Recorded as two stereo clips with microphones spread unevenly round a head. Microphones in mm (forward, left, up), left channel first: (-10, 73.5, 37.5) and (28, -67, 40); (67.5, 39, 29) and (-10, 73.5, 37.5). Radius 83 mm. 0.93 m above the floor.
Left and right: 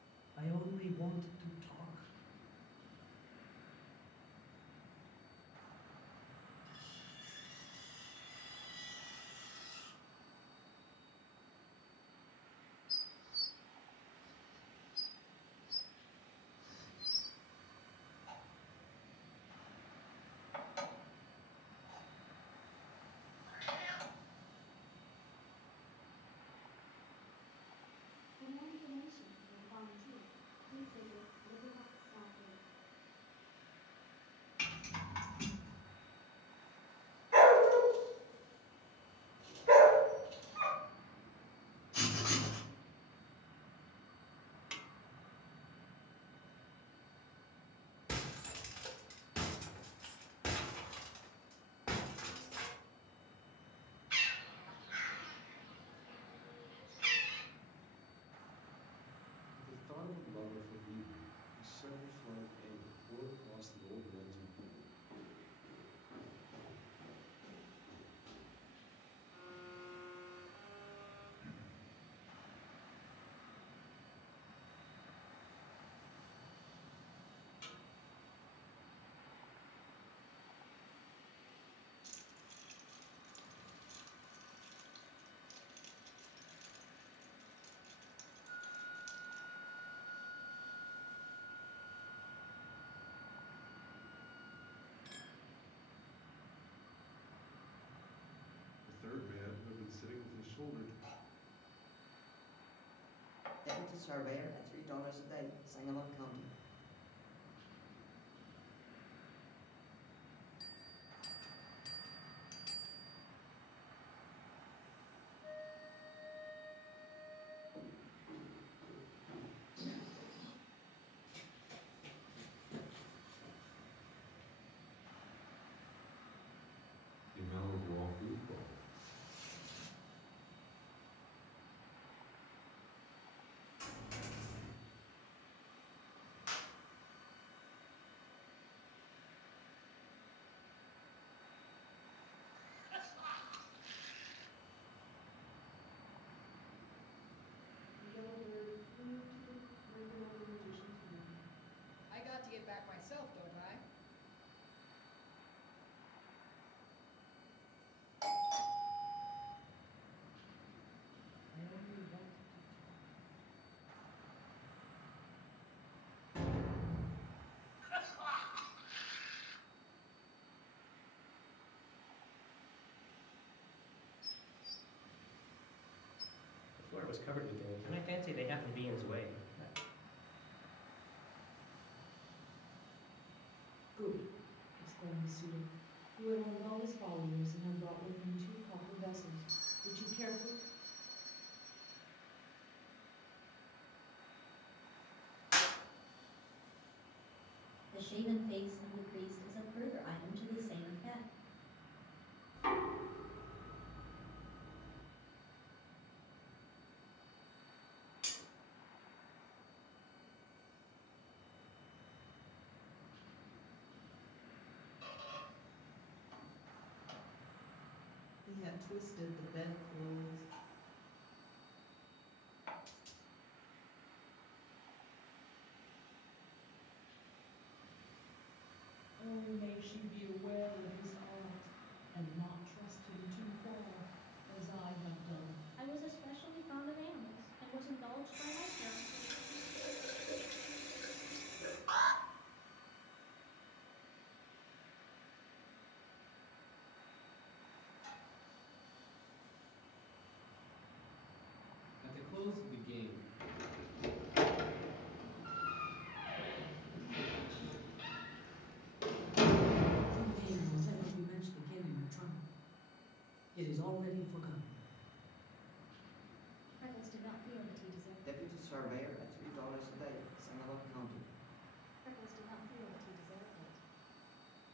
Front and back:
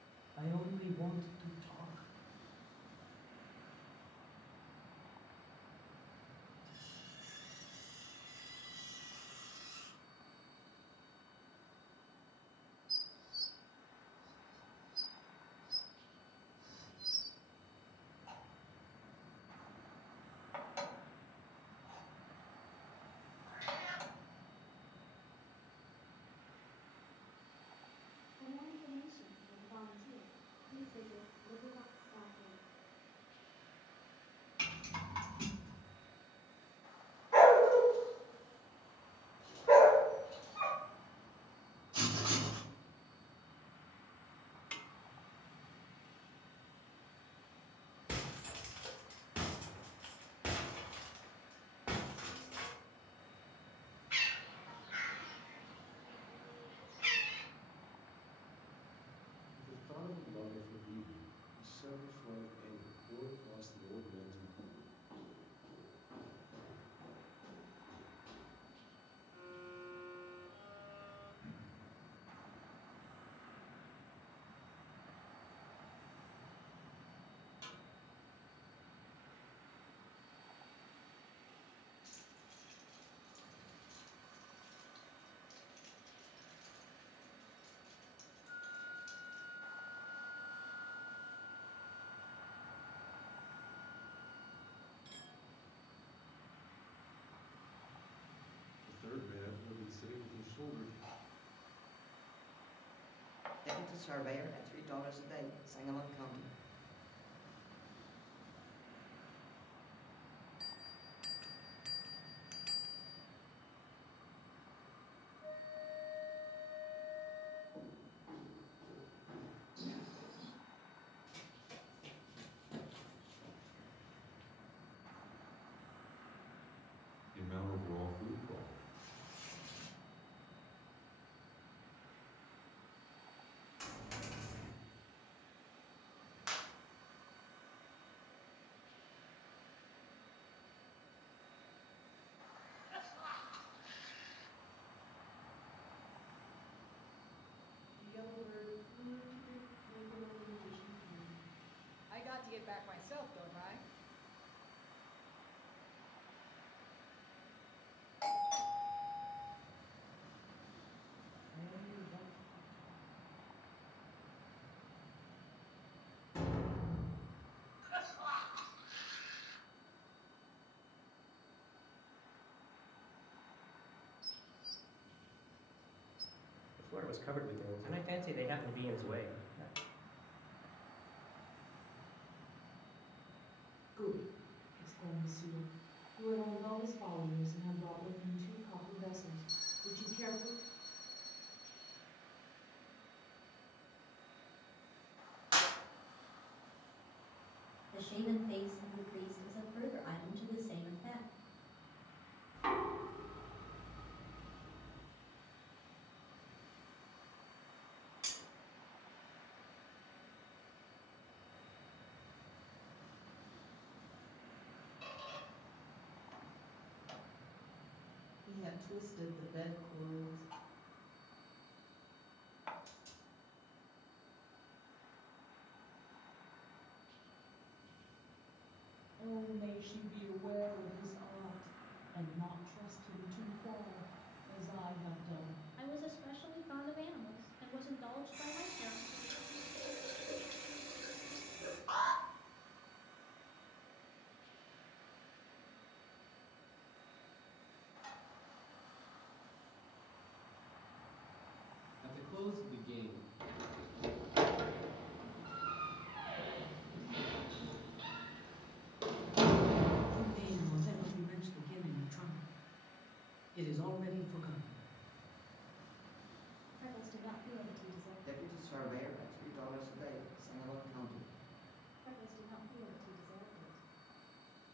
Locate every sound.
0.4 s a man speaking: 130° left, 0.9 m
6.7 s cutlery clinking: 100° left, 0.8 m
12.9 s dishes clattering: 120° left, 1.0 m
18.3 s cutlery clinking: 95° left, 1.4 m
23.5 s a cat meowing: 115° left, 1.0 m
28.4 s a woman speaking: 35° left, 1.5 m
34.6 s a rattle: 135° left, 1.4 m
37.3 s a dog barking: 80° right, 0.6 m
41.9 s writing: 130° left, 1.2 m
44.7 s a snare drum: 5° left, 0.5 m
48.1 s breaking glass: straight behind, 0.6 m
54.1 s a bird: 150° right, 0.8 m
59.6 s a man speaking: 10° left, 0.8 m
64.6 s footsteps: 85° left, 1.1 m; by 68.9 s 90° left, 3 m
69.3 s a violin: 150° left, 1.1 m
71.4 s throat clearing: straight ahead, 0.9 m
77.6 s a snare drum: 140° left, 1.2 m
82.0 s keys jangling: 115° right, 0.6 m
88.5 s a flute: 25° left, 1.4 m
95.0 s a clink: 170° right, 0.5 m
98.9 s a man speaking: 20° left, 1.0 m
101.0 s cutlery clinking: 80° left, 1.0 m
103.7 s a man speaking: 50° left, 0.9 m
110.6 s a bell: 75° left, 0.6 m
115.4 s a flute: 25° left, 1.2 m
117.7 s footsteps: 95° left, 2.0 m; by 119.7 s 135° left, 2.5 m
119.8 s a bird: 140° left, 1.6 m
121.3 s running footsteps: 65° left, 2.0 m; by 124.5 s 175° left, 0.9 m
127.3 s a man speaking: 70° left, 1.3 m
128.9 s tearing paper: 40° left, 1.1 m
133.8 s a dropped coin: 65° left, 1.4 m
136.5 s a clap: 70° left, 0.8 m
142.6 s a cough: 100° right, 0.7 m
148.0 s a woman speaking: 50° left, 1.9 m
152.1 s a woman speaking: 85° left, 0.7 m
158.2 s a doorbell: 55° right, 0.9 m
161.5 s a man speaking: 130° left, 1.0 m
166.3 s an explosion: 30° left, 1.4 m
167.8 s a cough: 175° right, 0.8 m
174.2 s dishes clattering: 75° left, 0.8 m
176.8 s a man speaking: 100° left, 0.8 m
179.8 s a snare drum: 10° left, 0.5 m
184.0 s a woman speaking: 30° left, 1.9 m
189.5 s a bell: 115° left, 1.5 m
195.5 s a clap: 135° left, 1.2 m
197.9 s a woman speaking: 30° left, 1.3 m
202.6 s knocking: 75° left, 1.5 m
208.2 s breaking glass: 140° left, 0.7 m
215.0 s a squeak: 65° left, 2.0 m
218.5 s a woman speaking: 145° left, 0.8 m
220.5 s cutlery clinking: 75° left, 0.9 m
222.9 s a dropped coin: 125° left, 0.9 m
229.2 s a woman speaking: 130° left, 0.8 m
235.8 s a woman speaking: 35° left, 0.6 m
238.3 s a running tap: 160° left, 1.1 m
241.9 s an alarm: 90° right, 0.5 m
248.0 s dishes clattering: 65° left, 1.6 m
252.0 s a man speaking: 130° left, 1.7 m
253.4 s a door slam: 130° left, 0.6 m
260.2 s a man speaking: 50° left, 1.4 m
266.8 s a woman speaking: 130° left, 0.8 m
268.2 s a man speaking: 170° left, 1.1 m
272.1 s a woman speaking: 160° right, 0.5 m